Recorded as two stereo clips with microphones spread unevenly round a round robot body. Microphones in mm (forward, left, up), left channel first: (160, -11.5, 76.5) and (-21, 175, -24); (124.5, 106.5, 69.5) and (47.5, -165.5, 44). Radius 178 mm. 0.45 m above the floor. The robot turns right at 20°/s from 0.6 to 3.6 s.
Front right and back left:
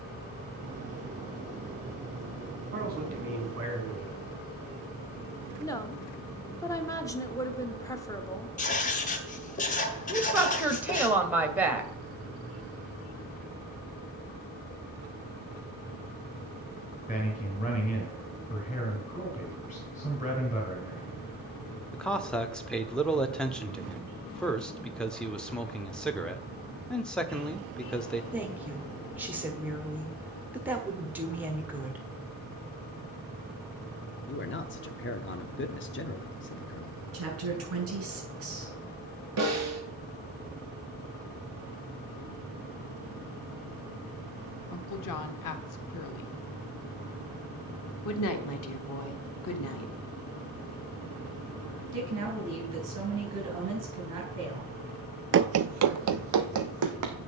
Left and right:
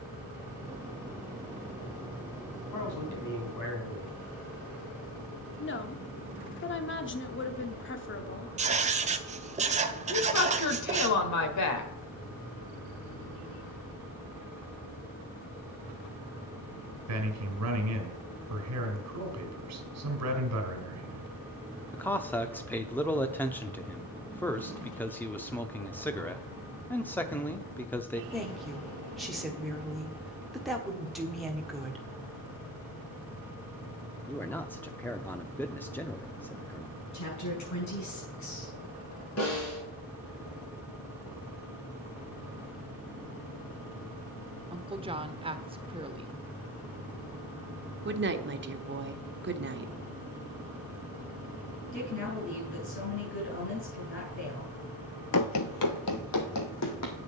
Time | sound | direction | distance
2.7 | a man speaking | 85° left | 4 m
5.6 | a woman speaking | 55° left | 1.3 m
8.6 | writing | 125° right | 0.9 m
10.1 | a woman speaking | 60° left | 2 m
17.1 | a man speaking | 120° right | 2 m
21.9 | a man speaking | 160° left | 0.7 m
28.3 | a woman speaking | 170° left | 1.4 m
34.3 | a man speaking | 15° right | 0.7 m
37.1 | a woman speaking | 115° left | 6.5 m
39.4 | a snare drum | 125° left | 4.5 m
44.7 | a woman speaking | 40° right | 1.2 m
48.0 | a woman speaking | 90° right | 1.2 m
51.9 | a woman speaking | 130° left | 6 m
55.3 | running footsteps | 75° left | 0.6 m